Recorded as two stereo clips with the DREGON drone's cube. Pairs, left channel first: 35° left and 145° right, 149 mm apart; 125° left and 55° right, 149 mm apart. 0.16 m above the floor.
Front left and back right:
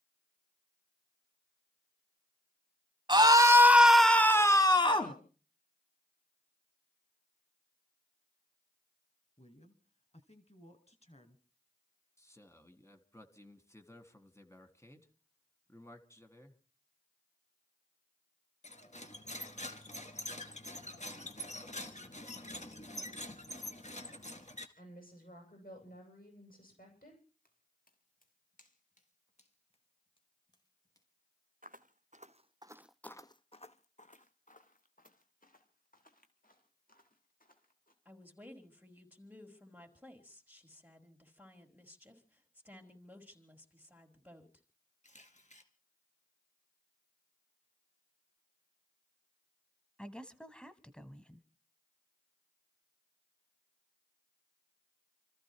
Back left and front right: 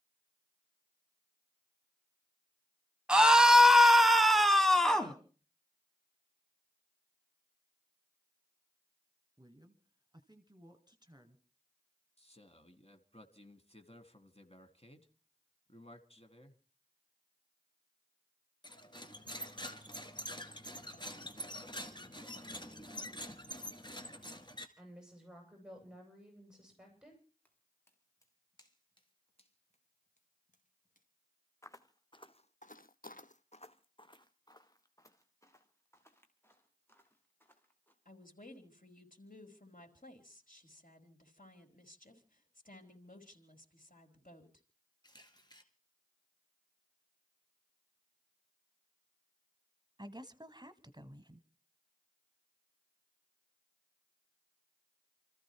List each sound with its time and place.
3.1 s a scream: 135° right, 1.2 m; by 5.2 s 40° left, 1.3 m
9.4 s a woman speaking: straight ahead, 2.0 m
12.2 s a man speaking: 100° left, 1.9 m
18.6 s cutlery clinking: 65° left, 1.7 m
24.8 s a woman speaking: 30° left, 10 m
27.4 s footsteps: 45° left, 4 m; by 31.1 s 100° left, 4 m
31.6 s footsteps: 165° right, 1.2 m; by 38.0 s 50° left, 4.5 m
38.0 s a woman speaking: 135° left, 5 m
45.0 s a camera shutter: 65° left, 2 m
50.0 s a woman speaking: 40° right, 1.1 m